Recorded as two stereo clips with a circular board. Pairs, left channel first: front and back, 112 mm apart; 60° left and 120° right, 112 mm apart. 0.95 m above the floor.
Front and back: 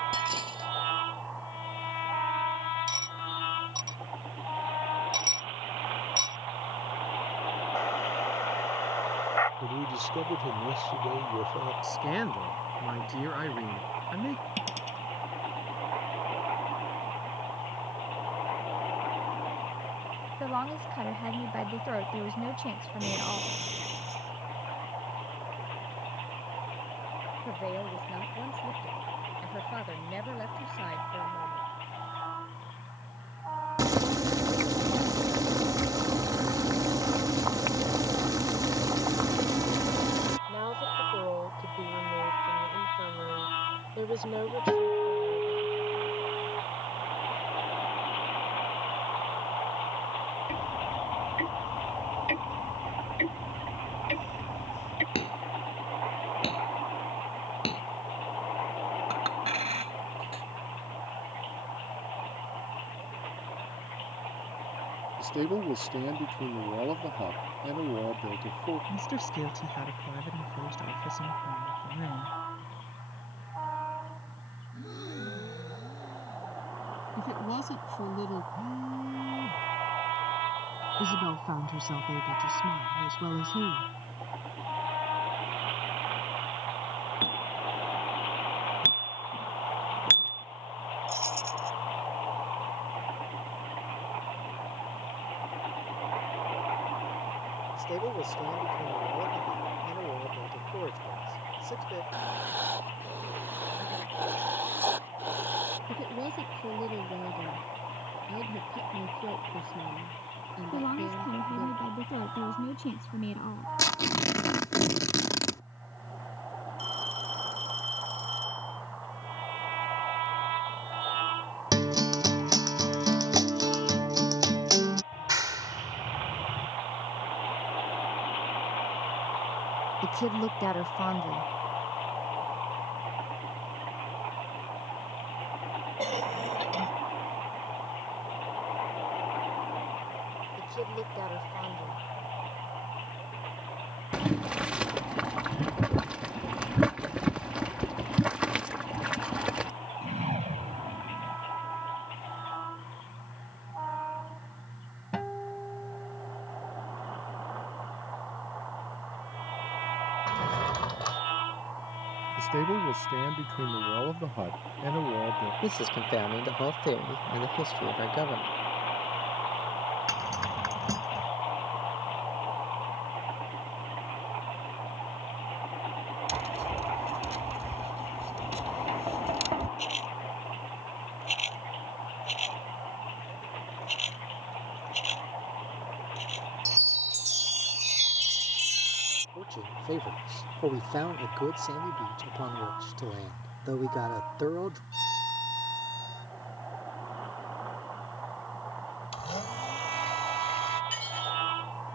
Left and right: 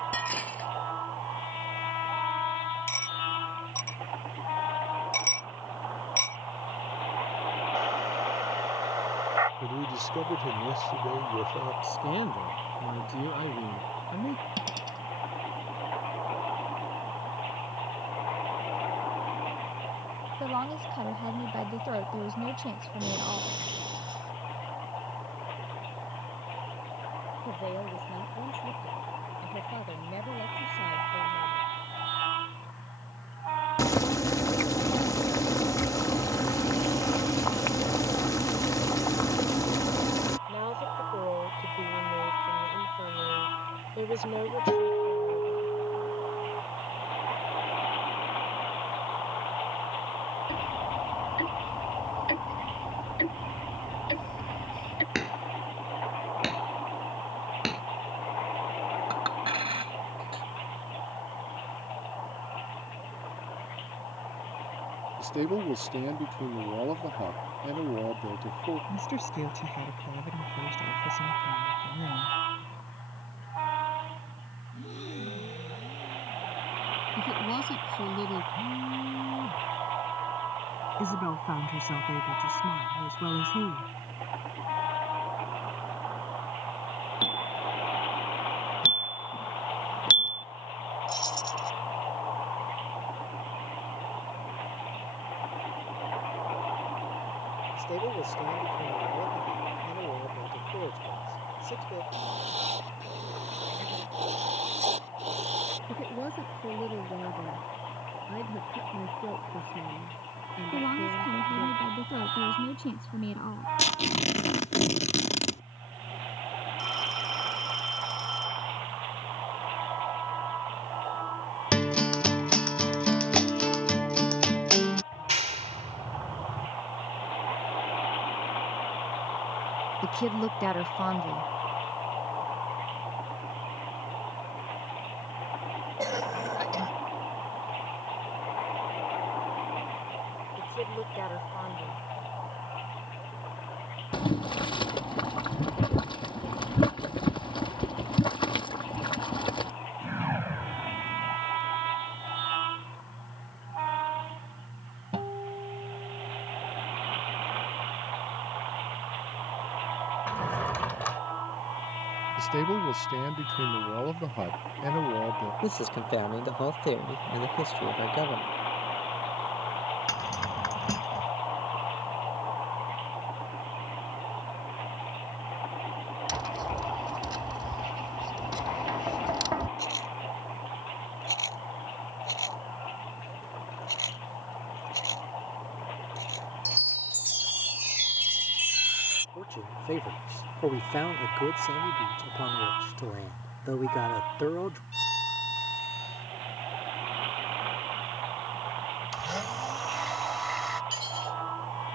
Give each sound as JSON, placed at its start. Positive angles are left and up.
{"t": 0.1, "sound": "dishes clattering", "azimuth_deg": 135}
{"t": 2.9, "sound": "cutlery clinking", "azimuth_deg": 130}
{"t": 7.8, "sound": "an explosion", "azimuth_deg": -65}
{"t": 9.6, "sound": "a man speaking", "azimuth_deg": -175}
{"t": 11.8, "sound": "a man speaking", "azimuth_deg": 90}
{"t": 14.6, "sound": "a dropped coin", "azimuth_deg": -170}
{"t": 20.4, "sound": "a woman speaking", "azimuth_deg": -105}
{"t": 23.0, "sound": "breaking glass", "azimuth_deg": -165}
{"t": 27.4, "sound": "a woman speaking", "azimuth_deg": 85}
{"t": 33.8, "sound": "boiling", "azimuth_deg": 120}
{"t": 40.5, "sound": "a woman speaking", "azimuth_deg": -140}
{"t": 44.7, "sound": "a guitar", "azimuth_deg": 100}
{"t": 50.5, "sound": "ticking", "azimuth_deg": 15}
{"t": 55.1, "sound": "hammering", "azimuth_deg": -35}
{"t": 59.1, "sound": "a clink", "azimuth_deg": -155}
{"t": 65.2, "sound": "a man speaking", "azimuth_deg": -145}
{"t": 68.9, "sound": "a woman speaking", "azimuth_deg": 55}
{"t": 74.7, "sound": "a gasp", "azimuth_deg": 55}
{"t": 77.2, "sound": "a woman speaking", "azimuth_deg": 20}
{"t": 78.5, "sound": "a phone buzzing", "azimuth_deg": 95}
{"t": 81.0, "sound": "a woman speaking", "azimuth_deg": 130}
{"t": 87.2, "sound": "a bell", "azimuth_deg": 55}
{"t": 91.1, "sound": "keys jangling", "azimuth_deg": 110}
{"t": 97.8, "sound": "a man speaking", "azimuth_deg": 55}
{"t": 102.1, "sound": "writing", "azimuth_deg": -110}
{"t": 105.9, "sound": "a woman speaking", "azimuth_deg": 135}
{"t": 110.7, "sound": "a woman speaking", "azimuth_deg": 25}
{"t": 113.8, "sound": "tearing paper", "azimuth_deg": 60}
{"t": 116.8, "sound": "a phone ringing", "azimuth_deg": 155}
{"t": 121.7, "sound": "a guitar", "azimuth_deg": 140}
{"t": 125.1, "sound": "a clap", "azimuth_deg": -125}
{"t": 130.0, "sound": "a woman speaking", "azimuth_deg": -15}
{"t": 136.0, "sound": "a cough", "azimuth_deg": 180}
{"t": 140.6, "sound": "a woman speaking", "azimuth_deg": 130}
{"t": 144.1, "sound": "boiling", "azimuth_deg": 100}
{"t": 150.0, "sound": "a whoosh", "azimuth_deg": 170}
{"t": 155.1, "sound": "a guitar", "azimuth_deg": -85}
{"t": 160.3, "sound": "a drawer", "azimuth_deg": -5}
{"t": 162.4, "sound": "a man speaking", "azimuth_deg": 160}
{"t": 165.6, "sound": "a man speaking", "azimuth_deg": 45}
{"t": 170.1, "sound": "a rattle", "azimuth_deg": 120}
{"t": 176.3, "sound": "tapping", "azimuth_deg": -170}
{"t": 179.8, "sound": "a camera shutter", "azimuth_deg": 0}
{"t": 186.7, "sound": "a chime", "azimuth_deg": 165}
{"t": 189.3, "sound": "a man speaking", "azimuth_deg": 130}
{"t": 194.9, "sound": "a violin", "azimuth_deg": 55}
{"t": 199.1, "sound": "a blender", "azimuth_deg": -30}
{"t": 200.9, "sound": "dishes clattering", "azimuth_deg": -75}